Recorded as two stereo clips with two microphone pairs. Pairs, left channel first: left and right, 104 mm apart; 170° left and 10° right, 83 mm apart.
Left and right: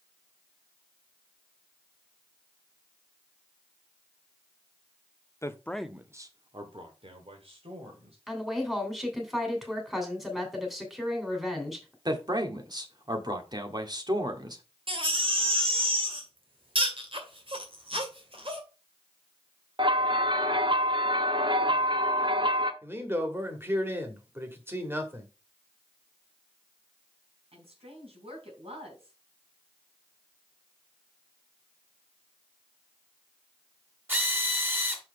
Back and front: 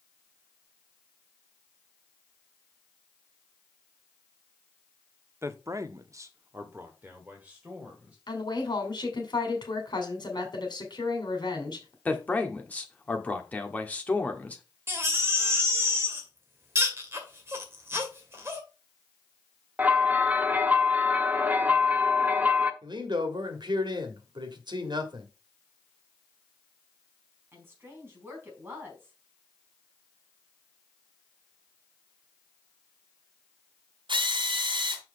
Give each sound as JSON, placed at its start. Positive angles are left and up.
{"t": 5.4, "sound": "a man speaking", "azimuth_deg": 40, "distance_m": 0.9}
{"t": 8.3, "sound": "a woman speaking", "azimuth_deg": 180, "distance_m": 2.5}
{"t": 12.1, "sound": "a man speaking", "azimuth_deg": -125, "distance_m": 1.4}
{"t": 14.9, "sound": "a baby crying", "azimuth_deg": -65, "distance_m": 2.0}
{"t": 19.8, "sound": "a bell", "azimuth_deg": -75, "distance_m": 0.9}
{"t": 22.8, "sound": "a man speaking", "azimuth_deg": -25, "distance_m": 1.8}
{"t": 27.5, "sound": "a woman speaking", "azimuth_deg": -70, "distance_m": 4.0}
{"t": 34.1, "sound": "a drill", "azimuth_deg": -20, "distance_m": 1.8}